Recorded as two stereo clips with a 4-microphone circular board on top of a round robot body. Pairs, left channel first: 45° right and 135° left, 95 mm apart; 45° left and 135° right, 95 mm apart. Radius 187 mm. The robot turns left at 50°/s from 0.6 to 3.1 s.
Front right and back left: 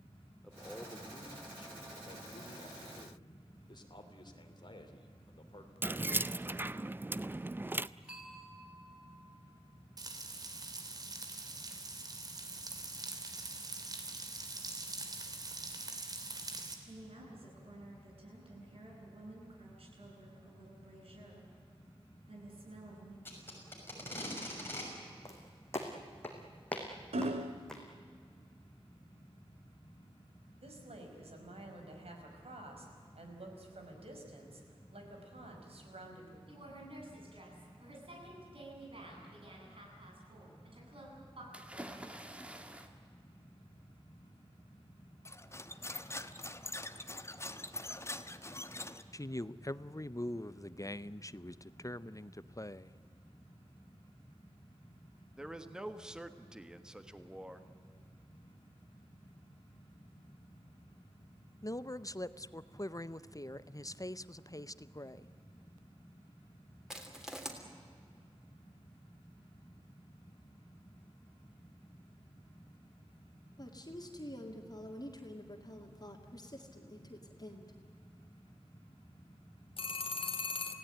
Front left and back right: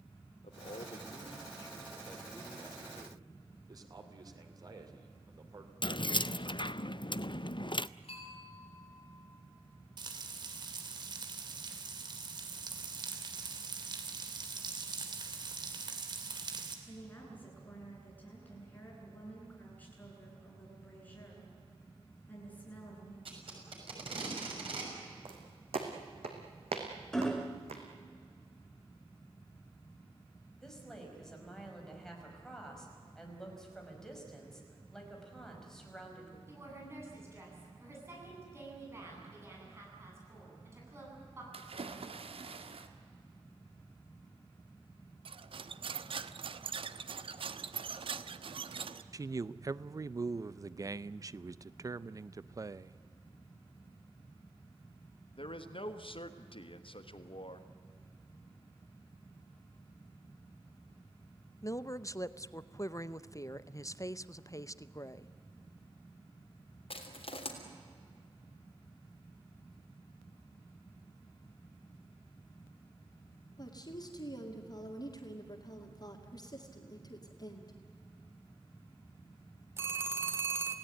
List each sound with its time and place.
0.4 s a man speaking: 40° left, 3 m; by 5.7 s 85° right, 3 m
5.8 s keys jangling: 70° left, 0.6 m
8.0 s a bell: 60° left, 6.5 m
10.0 s frying: 175° right, 3 m
16.9 s a woman speaking: 115° left, 9.5 m
23.2 s tape being pulled: 110° right, 6.5 m
25.2 s footsteps: 105° right, 3 m; by 27.8 s 130° right, 3 m
27.1 s hammering: 130° left, 0.9 m
30.6 s a woman speaking: 130° left, 5.5 m
36.5 s a woman speaking: 160° left, 9 m
41.5 s a splash: 145° right, 1.8 m
45.2 s cutlery clinking: 110° right, 0.9 m
49.1 s a man speaking: 90° right, 0.8 m
55.4 s a man speaking: 55° left, 1.6 m
61.6 s a woman speaking: 5° right, 0.9 m
66.9 s crushing: 50° left, 3.5 m
73.6 s a woman speaking: straight ahead, 2 m
79.8 s a phone ringing: 70° right, 1.4 m